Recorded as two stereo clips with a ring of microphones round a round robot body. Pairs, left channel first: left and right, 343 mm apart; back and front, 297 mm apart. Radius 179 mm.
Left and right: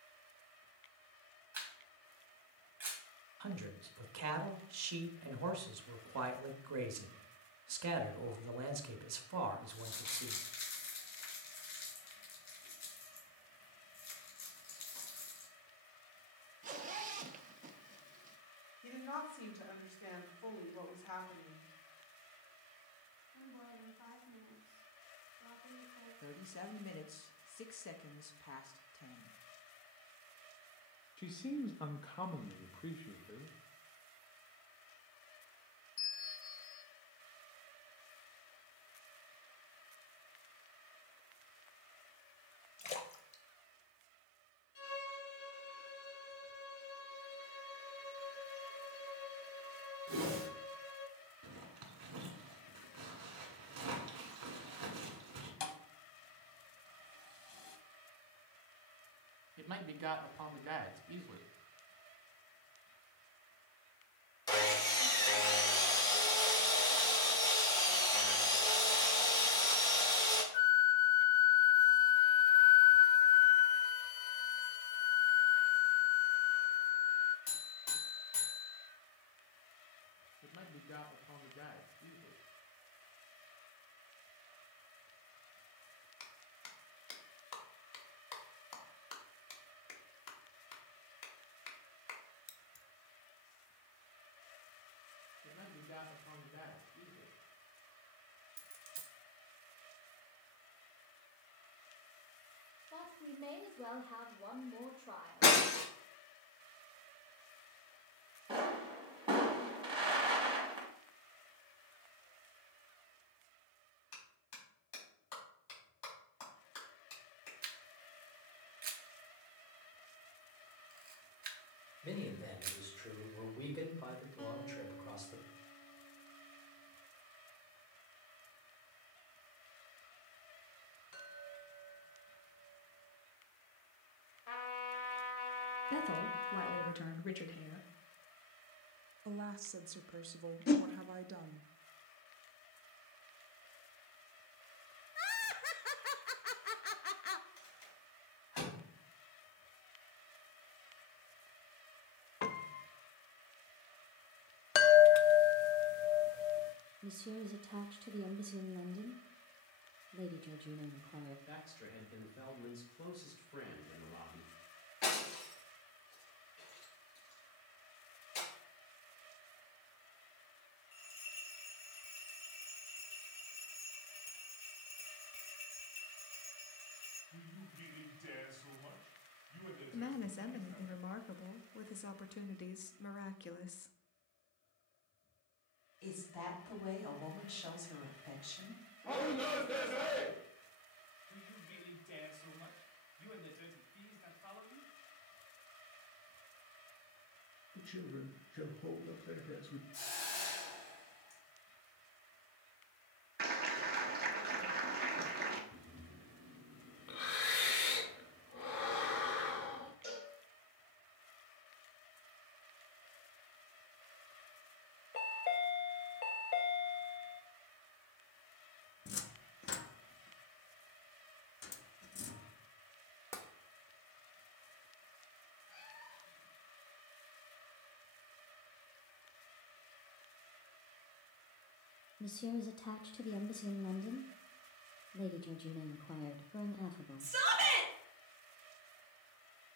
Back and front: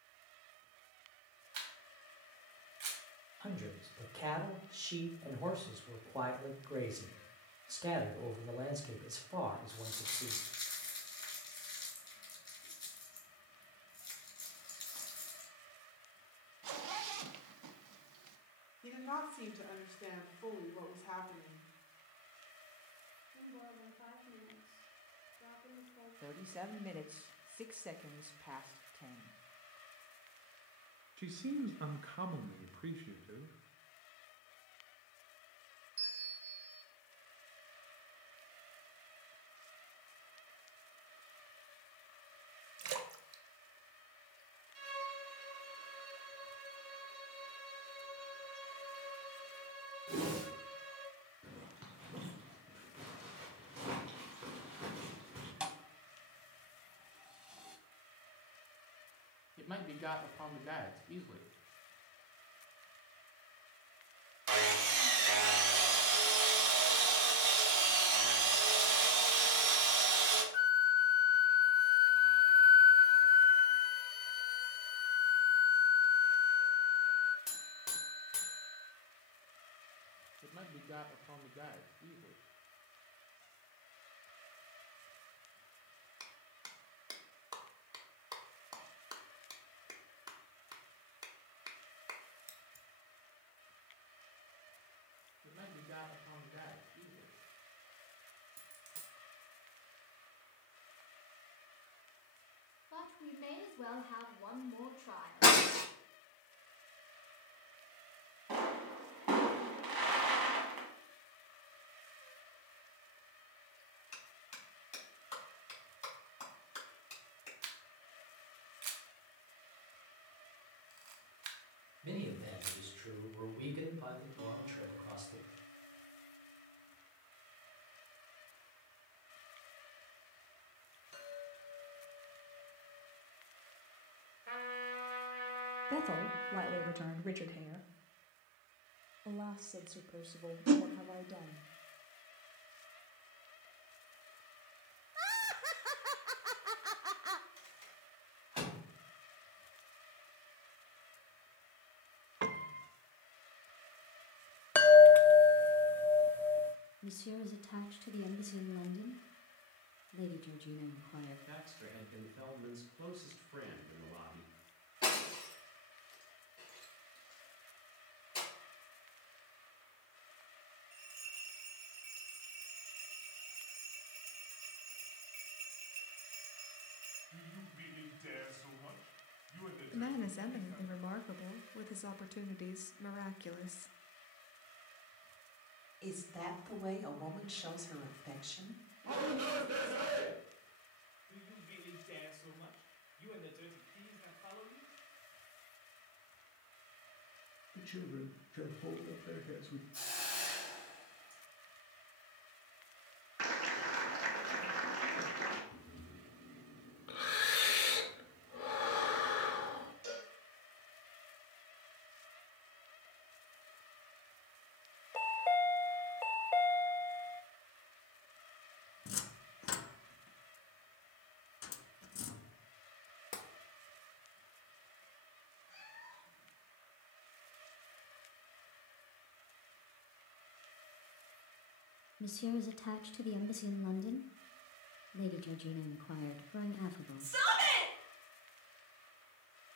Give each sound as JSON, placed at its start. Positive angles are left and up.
{"t": 1.5, "sound": "a camera shutter", "azimuth_deg": -5, "distance_m": 2.0}
{"t": 3.4, "sound": "a man speaking", "azimuth_deg": -75, "distance_m": 1.1}
{"t": 9.7, "sound": "crumpling", "azimuth_deg": 105, "distance_m": 3.0}
{"t": 16.6, "sound": "a zipper", "azimuth_deg": -25, "distance_m": 0.5}
{"t": 18.8, "sound": "a woman speaking", "azimuth_deg": 110, "distance_m": 2.5}
{"t": 23.3, "sound": "a woman speaking", "azimuth_deg": 120, "distance_m": 2.0}
{"t": 26.2, "sound": "a woman speaking", "azimuth_deg": 85, "distance_m": 0.9}
{"t": 31.2, "sound": "a man speaking", "azimuth_deg": 20, "distance_m": 0.7}
{"t": 36.0, "sound": "a bell", "azimuth_deg": 40, "distance_m": 0.6}
{"t": 42.8, "sound": "a splash", "azimuth_deg": 20, "distance_m": 0.6}
{"t": 44.8, "sound": "a violin", "azimuth_deg": 35, "distance_m": 1.2}
{"t": 50.1, "sound": "a whoosh", "azimuth_deg": -40, "distance_m": 2.0}
{"t": 51.4, "sound": "a zipper", "azimuth_deg": -70, "distance_m": 1.6}
{"t": 55.6, "sound": "a thud", "azimuth_deg": 85, "distance_m": 1.0}
{"t": 59.6, "sound": "a man speaking", "azimuth_deg": -90, "distance_m": 1.1}
{"t": 64.5, "sound": "sawing", "azimuth_deg": 10, "distance_m": 1.4}
{"t": 70.5, "sound": "a flute", "azimuth_deg": 120, "distance_m": 0.5}
{"t": 77.5, "sound": "a buzzer", "azimuth_deg": 90, "distance_m": 3.0}
{"t": 80.4, "sound": "a man speaking", "azimuth_deg": 65, "distance_m": 0.8}
{"t": 86.2, "sound": "a clap", "azimuth_deg": 75, "distance_m": 1.5}
{"t": 92.5, "sound": "scissors", "azimuth_deg": 80, "distance_m": 0.9}
{"t": 95.4, "sound": "a man speaking", "azimuth_deg": 35, "distance_m": 1.5}
{"t": 98.6, "sound": "a dropped coin", "azimuth_deg": -40, "distance_m": 1.0}
{"t": 102.9, "sound": "a woman speaking", "azimuth_deg": 165, "distance_m": 1.0}
{"t": 105.4, "sound": "breaking glass", "azimuth_deg": 140, "distance_m": 4.5}
{"t": 108.5, "sound": "a pop", "azimuth_deg": -15, "distance_m": 2.0}
{"t": 114.1, "sound": "a clap", "azimuth_deg": 115, "distance_m": 4.5}
{"t": 117.6, "sound": "a camera shutter", "azimuth_deg": -25, "distance_m": 0.9}
{"t": 122.0, "sound": "a man speaking", "azimuth_deg": 10, "distance_m": 3.0}
{"t": 124.4, "sound": "a guitar", "azimuth_deg": 5, "distance_m": 1.0}
{"t": 131.1, "sound": "a chime", "azimuth_deg": 70, "distance_m": 2.0}
{"t": 134.5, "sound": "a trumpet", "azimuth_deg": 55, "distance_m": 1.6}
{"t": 135.9, "sound": "a woman speaking", "azimuth_deg": 75, "distance_m": 1.0}
{"t": 139.2, "sound": "a woman speaking", "azimuth_deg": -65, "distance_m": 0.5}
{"t": 140.7, "sound": "a whoosh", "azimuth_deg": 30, "distance_m": 0.6}
{"t": 145.2, "sound": "laughter", "azimuth_deg": 65, "distance_m": 0.5}
{"t": 147.6, "sound": "a rattle", "azimuth_deg": 70, "distance_m": 3.5}
{"t": 152.4, "sound": "a piano", "azimuth_deg": 40, "distance_m": 0.5}
{"t": 154.8, "sound": "a chime", "azimuth_deg": 95, "distance_m": 0.6}
{"t": 157.0, "sound": "a woman speaking", "azimuth_deg": -160, "distance_m": 0.6}
{"t": 161.5, "sound": "a man speaking", "azimuth_deg": 30, "distance_m": 2.5}
{"t": 165.0, "sound": "breaking glass", "azimuth_deg": 105, "distance_m": 4.0}
{"t": 170.9, "sound": "a bell", "azimuth_deg": 15, "distance_m": 1.4}
{"t": 177.3, "sound": "a man speaking", "azimuth_deg": 85, "distance_m": 4.5}
{"t": 179.9, "sound": "a woman speaking", "azimuth_deg": 140, "distance_m": 0.7}
{"t": 186.0, "sound": "a woman speaking", "azimuth_deg": 90, "distance_m": 3.5}
{"t": 189.0, "sound": "a shout", "azimuth_deg": 5, "distance_m": 1.4}
{"t": 191.3, "sound": "a man speaking", "azimuth_deg": 120, "distance_m": 2.5}
{"t": 197.7, "sound": "a man speaking", "azimuth_deg": 140, "distance_m": 4.0}
{"t": 199.9, "sound": "a hiss", "azimuth_deg": 85, "distance_m": 3.5}
{"t": 203.4, "sound": "a clap", "azimuth_deg": -30, "distance_m": 1.2}
{"t": 205.7, "sound": "breathing", "azimuth_deg": 140, "distance_m": 1.4}
{"t": 210.0, "sound": "a cowbell", "azimuth_deg": 5, "distance_m": 3.5}
{"t": 215.1, "sound": "a chime", "azimuth_deg": 105, "distance_m": 0.7}
{"t": 219.1, "sound": "a cupboard door", "azimuth_deg": 145, "distance_m": 0.6}
{"t": 223.3, "sound": "tapping", "azimuth_deg": 165, "distance_m": 1.1}
{"t": 225.7, "sound": "a cat meowing", "azimuth_deg": 110, "distance_m": 3.5}
{"t": 232.2, "sound": "a woman speaking", "azimuth_deg": 160, "distance_m": 0.6}
{"t": 237.2, "sound": "a shout", "azimuth_deg": -25, "distance_m": 2.5}